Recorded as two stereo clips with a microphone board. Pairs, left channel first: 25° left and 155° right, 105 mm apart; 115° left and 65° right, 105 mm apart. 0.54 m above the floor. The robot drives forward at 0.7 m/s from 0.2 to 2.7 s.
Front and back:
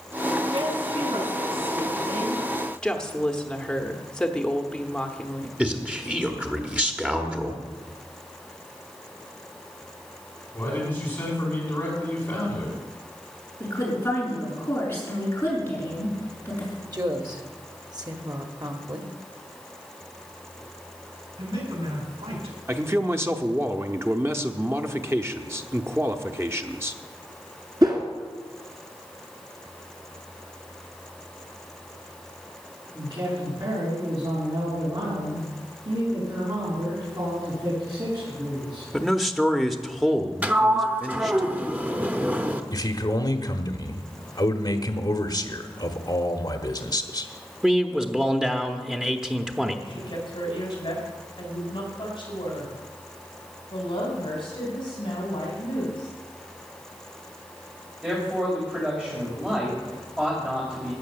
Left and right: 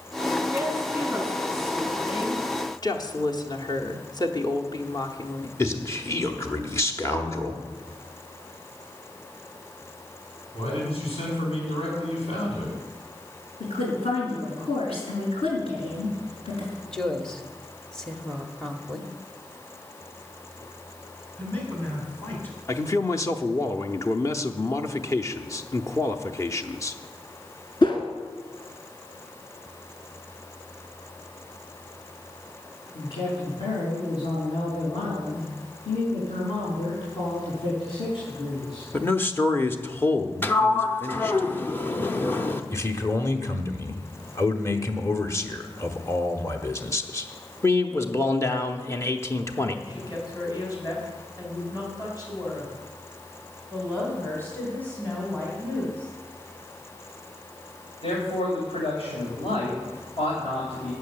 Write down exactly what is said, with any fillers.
Just listen to her, said the old bean mockingly. Isn't she a gritty scoundrel? Why didn't you send for me directly when you found her? We couldn't find you, of course, and we couldn't get in, but the... Joyce, said Ron promptly. You make a man fight. I can feel myself wallowing into a mess of modifications and qualifications. Captain Perry was on Melville Island. He, the thermometer, fallen to fifty-six degrees. But no story is told until it's finished. If he could only come to me, I would make him overseer of all my businesses. Reed was blown down in eighteen twenty. She kept her ears back and would not touch the water. Below her stood the snow white roofs. Therefore, the production of light ought not to be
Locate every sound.
0.5 s a woman speaking: 140° right, 6 m; by 2.4 s 145° right, 7 m
2.8 s a woman speaking: 100° left, 1.2 m
5.6 s a man speaking: 135° left, 1.4 m
10.5 s a man speaking: 95° left, 5.5 m
13.6 s a woman speaking: 95° left, 5 m
16.9 s a woman speaking: 170° right, 1.2 m
21.4 s a man speaking: 175° right, 4 m
22.7 s a man speaking: 150° left, 0.8 m
27.8 s a whoosh: 155° left, 1.6 m
33.0 s a man speaking: 160° left, 5.5 m
38.9 s a man speaking: 115° left, 0.8 m
40.4 s a sliding door: 150° left, 0.7 m
42.7 s a man speaking: 60° left, 1.1 m
47.6 s a man speaking: 125° left, 0.9 m
49.9 s a woman speaking: 65° left, 4.5 m
53.7 s a woman speaking: 45° left, 2 m
58.0 s a man speaking: 120° left, 3 m